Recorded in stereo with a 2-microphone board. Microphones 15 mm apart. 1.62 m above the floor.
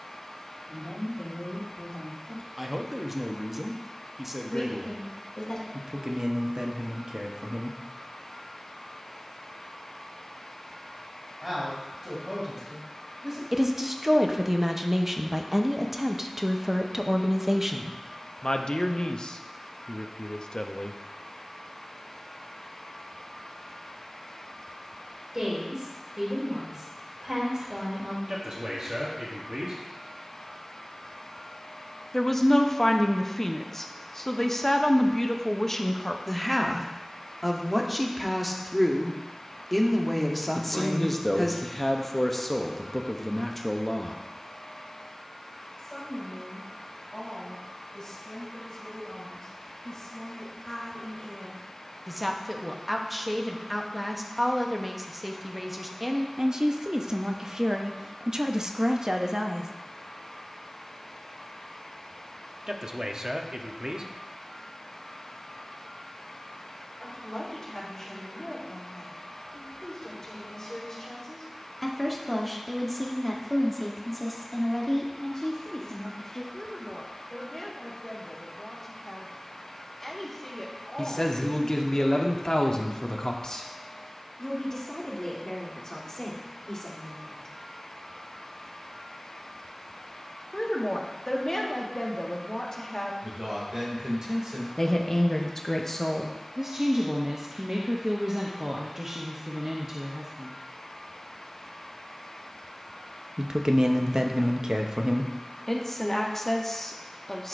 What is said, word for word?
I hope there is no reason, he said gravely. He tok en gjennom Benjamin cared for him. It is destroyed for the imagination by any attempt to refer it to organization. My dear niece, he repeated steadily. Days, even months, passed by on... Step this way, sir, if you please. There was no finding the phoenix, so they sat on the beautiful wishing carpet. The half of what she passed through in the way of suffering... It seemed as though has... he had for a soul the book of the natural law. Suddenly, all the strength of his little arms, he swung it high in the air. This outfit will outshave and outlast all other makes of safety razors, and... And she seized him like a fury and tried to scratch out his eyes. Step this way, sir, if you please. I'm delighted to have you show your real forte. Please don't take any serious chances. At first blush, it would seem that fluency consists in a ready, and she seized him like a fury. Furthermore, for a man like Grendel that wants to have anything at all... He says he will give me eleven thousand for the copse. You'll be decidedly at variance all the same, he said in a moment. Furthermore, that a man like Grendel would want to have... The god then contents him. They had angered its great soul. This changeableness can make her feel resentful after she has given in to her husband. He took him in and fed him and cared for him. It's an access of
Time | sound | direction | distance
0.7 | a woman speaking | 75° left (ahead or behind) | 3 m
2.6 | a man speaking | 10° right (ahead or behind) | 0.7 m
4.4 | a woman speaking | 75° left (ahead or behind) | 2.0 m
5.7 | a man speaking | 50° right (ahead or behind) | 0.9 m
11.4 | a man speaking | 30° right (ahead or behind) | 3 m
13.5 | a woman speaking | 25° right (ahead or behind) | 0.6 m
18.4 | a man speaking | 75° left (ahead or behind) | 0.5 m
25.3 | a woman speaking | 55° right (ahead or behind) | 2.5 m
28.3 | a man speaking | 55° right (ahead or behind) | 1.1 m
32.1 | a woman speaking | 20° left (ahead or behind) | 0.6 m
36.3 | a woman speaking | 5° right (ahead or behind) | 0.8 m
40.5 | a man speaking | 5° left (ahead or behind) | 0.6 m
45.8 | a woman speaking | 20° left (ahead or behind) | 3.5 m
52.1 | a woman speaking | 15° right (ahead or behind) | 0.7 m
56.4 | a woman speaking | 55° right (ahead or behind) | 0.5 m
62.7 | a man speaking | 40° right (ahead or behind) | 0.7 m
67.0 | a woman speaking | 30° left (ahead or behind) | 3.5 m
71.8 | a woman speaking | centre (ahead or behind) | 1.0 m
75.2 | a woman speaking | 40° left (ahead or behind) | 1.1 m
76.5 | a woman speaking | 25° left (ahead or behind) | 1.5 m
81.0 | a man speaking | 55° left (ahead or behind) | 0.8 m
84.4 | a woman speaking | 45° left (ahead or behind) | 1.5 m
90.5 | a woman speaking | 40° left (ahead or behind) | 1.0 m
93.2 | a man speaking | 65° right (ahead or behind) | 2.5 m
94.8 | a woman speaking | 25° left (ahead or behind) | 0.6 m
96.6 | a woman speaking | 30° right (ahead or behind) | 0.6 m
103.4 | a man speaking | 55° right (ahead or behind) | 0.6 m
105.7 | a woman speaking | 15° left (ahead or behind) | 0.8 m